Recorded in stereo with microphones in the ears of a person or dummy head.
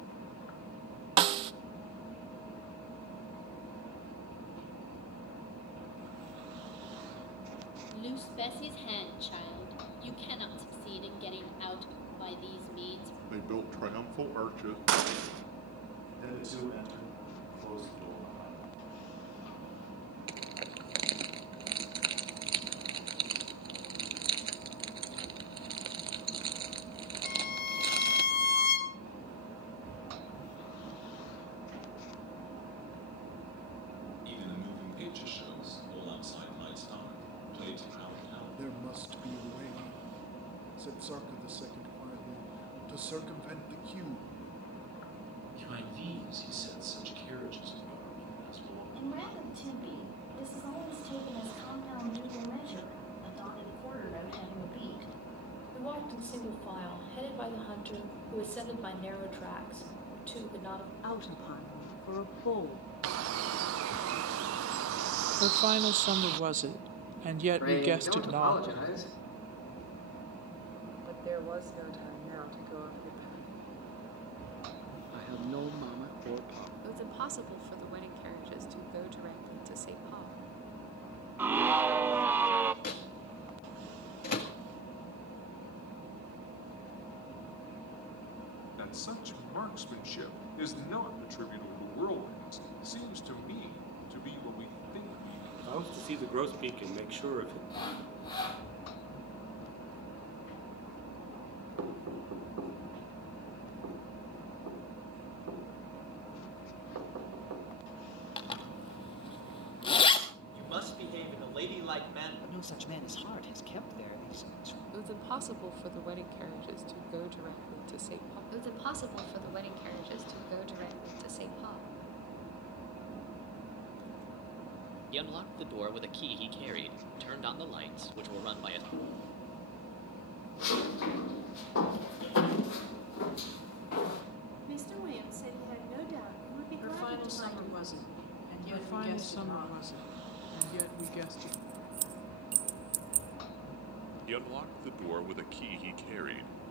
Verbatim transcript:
Loose Bessie's hand, child. You cannot succeed in getting out by these means. They built triumphal arches. Then the two entered and closed the door behind them. Even the moving picture shows, all outside lights dark, played to crowd now. There must be a way, said Sarka the Second quietly, to circumvent the cube. Behind these, he said, such carriages of government as will open. And rather to be, this is always taken as compound dual measure, a dotted quarter note having a beat. We walked in single file, headed by the hunter, who ascended by narrow tracks. Two could not have out upon him for a pull. Her final summer was it, and yet Ray, we guessed it not. Apologize. But there was no time now to go off your path. I have no mama or papa. It was impossible for the wedding carriages to go directly to Saint Paul. That such marksmanship is not attributable to whirlwinds seems to me to be what we think. I was to see the grosbeak and make sure of it. You must behave in a ladylike manner. No such man as Hart has kept there these days. It was impossible for the wedding carriages to go directly to Saint Paul. It was impossible for the wedding carriages to go directly to Saint Paul. He unlocked the door with a key he carried, turned on the lights, which were run by a... Mister Williams said he had no doubt he would be glad to find Her final summer wasn't, and yet we guessed it not. wasn't, and yet we guessed it. He unlocked the door with a key he carried,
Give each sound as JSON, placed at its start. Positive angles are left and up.
{"t": 1.2, "sound": "a snare drum", "side_deg": -35, "distance_m": 0.5}
{"t": 7.9, "sound": "a woman speaking", "side_deg": 30, "distance_m": 3.0}
{"t": 13.3, "sound": "a man speaking", "side_deg": -55, "distance_m": 0.9}
{"t": 14.9, "sound": "a gunshot", "side_deg": -60, "distance_m": 1.3}
{"t": 16.2, "sound": "a man speaking", "side_deg": -90, "distance_m": 8.5}
{"t": 20.3, "sound": "crushing", "side_deg": -20, "distance_m": 1.0}
{"t": 27.2, "sound": "a violin", "side_deg": 60, "distance_m": 1.1}
{"t": 34.2, "sound": "a man speaking", "side_deg": -65, "distance_m": 8.5}
{"t": 38.6, "sound": "a man speaking", "side_deg": -15, "distance_m": 2.5}
{"t": 45.5, "sound": "a man speaking", "side_deg": -50, "distance_m": 9.5}
{"t": 48.9, "sound": "a woman speaking", "side_deg": -10, "distance_m": 9.5}
{"t": 55.7, "sound": "a woman speaking", "side_deg": 5, "distance_m": 6.5}
{"t": 61.0, "sound": "a woman speaking", "side_deg": 75, "distance_m": 1.0}
{"t": 63.0, "sound": "a bird", "side_deg": -80, "distance_m": 0.9}
{"t": 65.4, "sound": "a woman speaking", "side_deg": -35, "distance_m": 0.8}
{"t": 67.6, "sound": "a man speaking", "side_deg": 75, "distance_m": 6.0}
{"t": 71.0, "sound": "a woman speaking", "side_deg": -15, "distance_m": 2.0}
{"t": 75.1, "sound": "a man speaking", "side_deg": -60, "distance_m": 0.6}
{"t": 76.8, "sound": "a woman speaking", "side_deg": -60, "distance_m": 1.4}
{"t": 81.4, "sound": "a scream", "side_deg": -5, "distance_m": 0.8}
{"t": 82.8, "sound": "a microwave", "side_deg": 55, "distance_m": 2.0}
{"t": 88.8, "sound": "a man speaking", "side_deg": 80, "distance_m": 3.0}
{"t": 95.6, "sound": "a man speaking", "side_deg": -30, "distance_m": 1.5}
{"t": 97.7, "sound": "sawing", "side_deg": 20, "distance_m": 5.0}
{"t": 101.8, "sound": "knocking", "side_deg": -85, "distance_m": 6.0}
{"t": 108.4, "sound": "a zipper", "side_deg": 25, "distance_m": 1.9}
{"t": 110.5, "sound": "a woman speaking", "side_deg": -65, "distance_m": 5.0}
{"t": 112.4, "sound": "a man speaking", "side_deg": 45, "distance_m": 1.1}
{"t": 114.9, "sound": "a woman speaking", "side_deg": -25, "distance_m": 1.0}
{"t": 118.5, "sound": "a woman speaking", "side_deg": -70, "distance_m": 2.5}
{"t": 125.1, "sound": "a man speaking", "side_deg": -40, "distance_m": 1.3}
{"t": 128.9, "sound": "footsteps", "side_deg": 65, "distance_m": 4.5}
{"t": 134.7, "sound": "a woman speaking", "side_deg": -50, "distance_m": 4.0}
{"t": 136.8, "sound": "a woman speaking", "side_deg": 85, "distance_m": 4.0}
{"t": 138.7, "sound": "a woman speaking", "side_deg": 60, "distance_m": 0.9}
{"t": 140.6, "sound": "keys jangling", "side_deg": -45, "distance_m": 1.0}
{"t": 144.3, "sound": "a man speaking", "side_deg": -50, "distance_m": 0.6}